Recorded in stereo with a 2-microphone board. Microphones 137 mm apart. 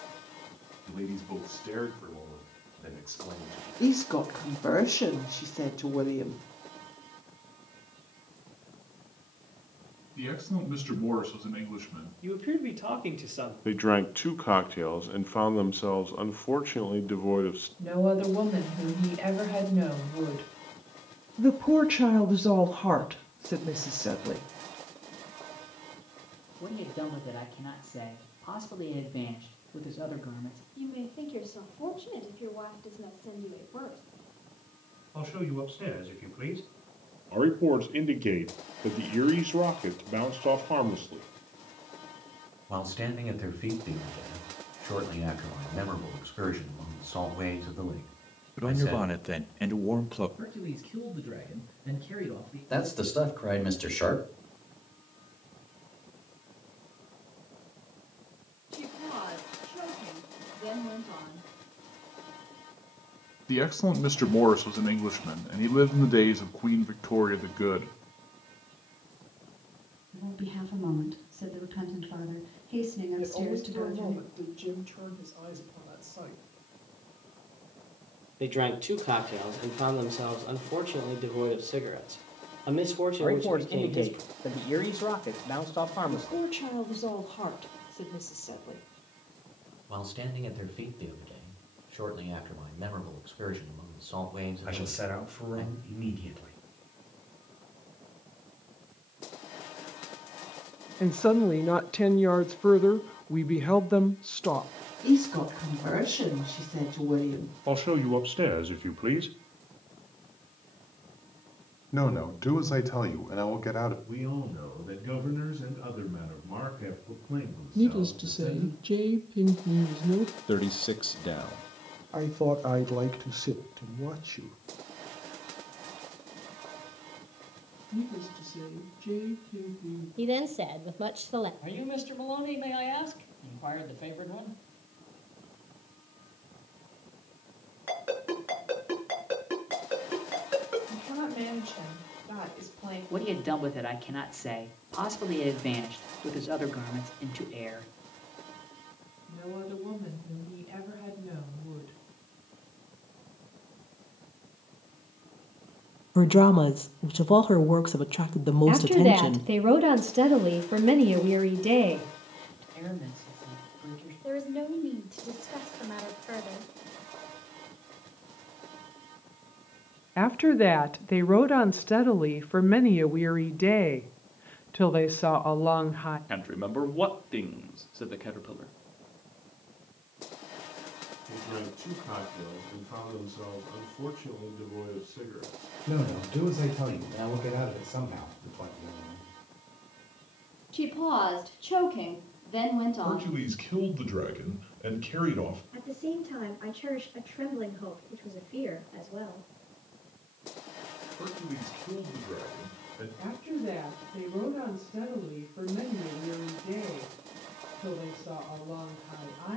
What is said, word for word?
The ladies both stared for a moment, then exclaimed, "He's got conversion," she said to William. The excellent Mister Morris was an Englishman. You appear to be talking to some. They drank two cocktails and found themselves unfortunately devoid of... No other woman whom he ever had known would. "The poor child is all heart," said Missus Sedley. When he had done with it, I cannot say. Possibly in advance with his other garments. You may think yourself fortunate if your wife does not send you a berth. I'll show you upstairs, if you please. Our reports indicate that the Erie's rocket bounced off harmlessly. While standing at their feet the other day, shortly after my memorable excursion along the salt waves of the lake. Put on your bonnet, then, and a warm cloak. Hercules killed the dragon and carried off the... That's the stuff, cried Mister Sharp. She paused, choking, then went on. The excellent Mister Morris was an Englishman, and he lived in the days of Queen Victoria the Good. "It won't be half a moment," said the repentant father, hastening upstairs to go to... For a moment did Jim turn his eyes upon that sight. They drank two cocktails and found themselves unfortunately devoid of cigarettes. A misfortune which became his... that the Erie's rocket bounced off harmlessly. "The poor child is all heart," said Missus Sedley. While standing at their feet the other day, shortly after my memorable excursion among the salt waves... I shall set out for Rome immediately. And suddenly, not ten yards further, we beheld them stop. "He's got conversion," she said to William. "I'll show you upstairs, if you please." "No, no, do as I tell you, and I will get out of it." We all know that governors and other men of mark have proclaimed themselves... Needless to say, J. Pinkney was no... thirty-six down. "I thought I'd like to sit and watch you." Needless to say, J. Pinkney... He then said, with much solemnity... "Are you Mister Maloney, may I ask?" inquired the favored one. "You cannot manage him. That is plain." What he had done with it, I cannot say. Possibly it had vanished with his other garments into air. No other woman whom he ever had known would. Her dramas, which of all her works have attracted the most After attention. After that, they rode on steadily for many a weary day. There is no need to discuss the matter further. After that, they rode on steadily for many a weary day, till they saw a long high... "Can't remember what things," said the caterpillar. They drank two cocktails and found themselves unfortunately devoid of cigarettes. "No, no, do as I tell you, and I will get out of it somehow," replied the young man. She paused, choking, then went on. "Hercules killed the dragon and carried off... At the same time, I cherished a trembling hope, which was a fear as well." Hercules killed the dragon and... After that, they rode on steadily for many a weary day, till they saw a long high island.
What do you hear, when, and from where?
0.9 s a man speaking: 20° right (ahead or behind), 7.5 m
3.8 s a woman speaking: 25° left (ahead or behind), 1.9 m
10.2 s a man speaking: 25° right (ahead or behind), 8.5 m
12.2 s a man speaking: 65° right (ahead or behind), 2.5 m
13.7 s a man speaking: 15° left (ahead or behind), 0.8 m
17.8 s a woman speaking: 10° right (ahead or behind), 5.5 m
21.4 s a woman speaking: 10° right (ahead or behind), 1.3 m
26.6 s a man speaking: 30° left (ahead or behind), 2 m
30.8 s a woman speaking: 35° left (ahead or behind), 2.5 m
35.1 s a man speaking: 15° right (ahead or behind), 8.5 m
37.3 s a man speaking: 70° right (ahead or behind), 1.3 m
42.7 s a man speaking: 20° right (ahead or behind), 4 m
48.6 s a man speaking: centre (ahead or behind), 0.8 m
50.4 s a man speaking: 10° right (ahead or behind), 9 m
52.7 s a man speaking: 5° left (ahead or behind), 4 m
58.7 s a woman speaking: 35° right (ahead or behind), 9 m
63.5 s a man speaking: 25° left (ahead or behind), 1.0 m
70.1 s a woman speaking: 50° right (ahead or behind), 7 m
73.2 s a woman speaking: 55° right (ahead or behind), 4 m
78.4 s a man speaking: 65° right (ahead or behind), 2 m
83.2 s a man speaking: 30° left (ahead or behind), 1.5 m
86.0 s a woman speaking: 50° left (ahead or behind), 2 m
89.9 s a man speaking: 45° right (ahead or behind), 3.5 m
94.7 s a man speaking: 5° right (ahead or behind), 5.5 m
101.0 s a woman speaking: 5° left (ahead or behind), 0.7 m
105.0 s a woman speaking: 30° right (ahead or behind), 6.5 m
107.7 s a man speaking: 45° right (ahead or behind), 1.4 m
111.9 s a man speaking: 25° left (ahead or behind), 1.5 m
114.0 s a man speaking: 30° right (ahead or behind), 6 m
117.8 s a woman speaking: 35° right (ahead or behind), 1.2 m
120.5 s a man speaking: 40° left (ahead or behind), 0.8 m
122.1 s a man speaking: 30° right (ahead or behind), 1.0 m
127.9 s a woman speaking: 20° right (ahead or behind), 6.5 m
130.2 s a woman speaking: 50° right (ahead or behind), 1.0 m
131.6 s a man speaking: 60° left (ahead or behind), 3 m
137.9 s a ringtone: 15° right (ahead or behind), 7 m
140.9 s a woman speaking: 45° right (ahead or behind), 6 m
143.1 s a man speaking: centre (ahead or behind), 2 m
149.3 s a woman speaking: 45° right (ahead or behind), 8 m
156.2 s a woman speaking: 45° left (ahead or behind), 1.0 m
158.7 s a woman speaking: 50° right (ahead or behind), 1.6 m
162.7 s a woman speaking: 15° right (ahead or behind), 6 m
164.2 s a woman speaking: 5° right (ahead or behind), 2.5 m
170.2 s a woman speaking: 15° left (ahead or behind), 0.7 m
176.3 s a man speaking: 5° left (ahead or behind), 1.6 m
181.3 s a man speaking: 25° right (ahead or behind), 6 m
185.9 s a man speaking: 55° right (ahead or behind), 3 m
190.7 s a woman speaking: 40° left (ahead or behind), 2.5 m
193.0 s a man speaking: 75° right (ahead or behind), 3.5 m
195.7 s a woman speaking: 35° right (ahead or behind), 8.5 m
201.2 s a man speaking: 20° right (ahead or behind), 4.5 m
203.2 s a woman speaking: 40° right (ahead or behind), 5 m